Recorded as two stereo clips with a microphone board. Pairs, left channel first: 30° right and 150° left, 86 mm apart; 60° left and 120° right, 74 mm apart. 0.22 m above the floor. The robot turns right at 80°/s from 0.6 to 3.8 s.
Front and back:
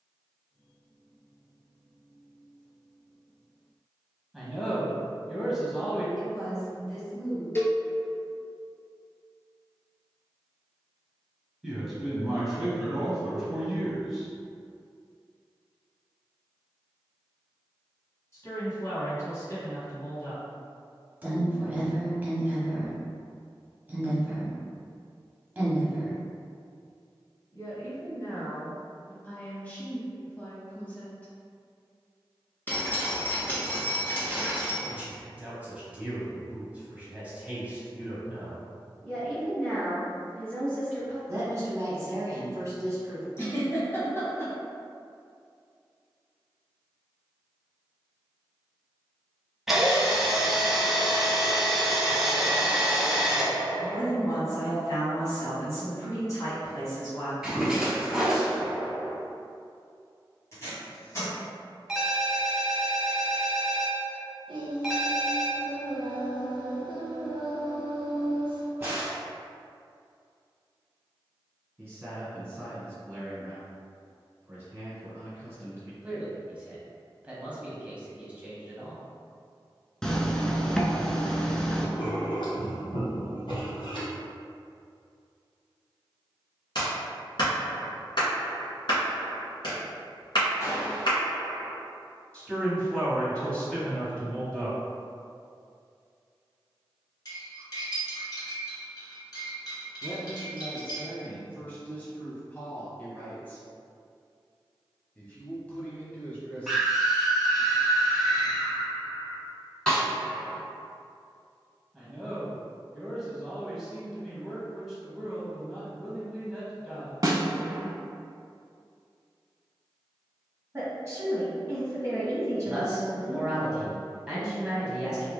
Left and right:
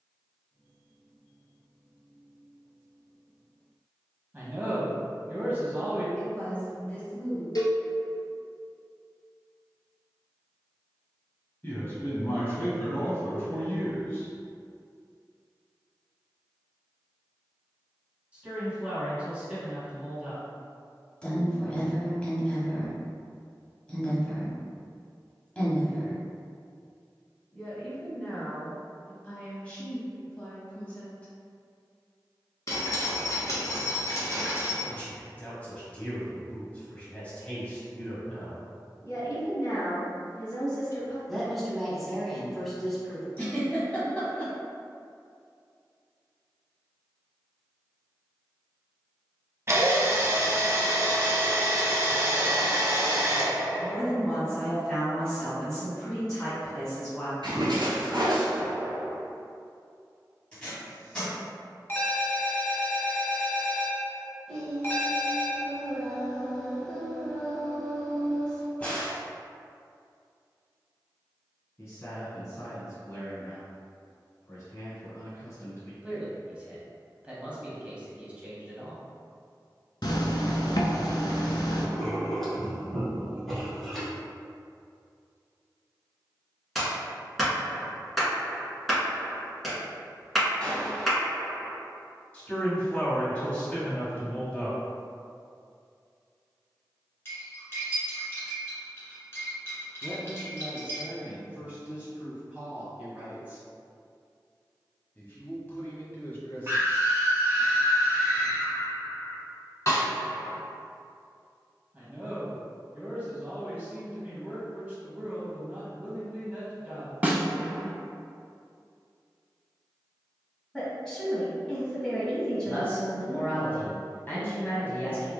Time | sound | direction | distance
4.3 | a man speaking | 130° right | 1.0 m
6.2 | a woman speaking | 75° left | 1.2 m
7.5 | a cowbell | 35° left | 0.9 m
11.6 | a man speaking | 70° left | 1.2 m
18.3 | a man speaking | 60° right | 1.8 m
21.2 | a woman speaking | 115° left | 1.0 m
27.5 | a woman speaking | 15° right | 1.4 m
29.2 | a woman speaking | 15° left | 1.0 m
32.7 | dripping | 30° left | 1.5 m
34.9 | a man speaking | 105° left | 1.2 m
39.0 | a woman speaking | 50° left | 1.4 m
41.3 | a woman speaking | 150° left | 1.1 m
43.4 | a giggle | 5° left | 1.2 m
49.7 | a drill | 125° right | 0.7 m
53.8 | a woman speaking | 15° right | 1.7 m
57.4 | a splash | 125° right | 1.1 m
60.5 | tape being pulled | 5° right | 1.9 m
61.9 | a ringtone | 75° left | 1.0 m
64.5 | singing | 140° left | 1.0 m
68.8 | a crack | 110° left | 1.5 m
71.8 | a man speaking | 90° left | 1.5 m
76.0 | a man speaking | 165° right | 1.0 m
80.0 | a zipper | 50° left | 0.5 m
82.0 | writing | 25° right | 1.5 m
86.8 | a clap | 30° right | 2.0 m
90.6 | a gunshot | 5° right | 0.8 m
92.3 | a man speaking | 25° left | 1.6 m
97.2 | cutlery clinking | 5° left | 1.8 m
100.0 | a woman speaking | 70° right | 1.3 m
105.2 | a man speaking | 25° left | 1.2 m
106.7 | a scream | 125° right | 1.4 m
109.9 | a snare drum | 45° left | 1.6 m
111.9 | a man speaking | 130° right | 1.1 m
117.2 | a snare drum | straight behind | 0.7 m
120.7 | a woman speaking | 135° left | 1.5 m
122.7 | a man speaking | 80° left | 1.4 m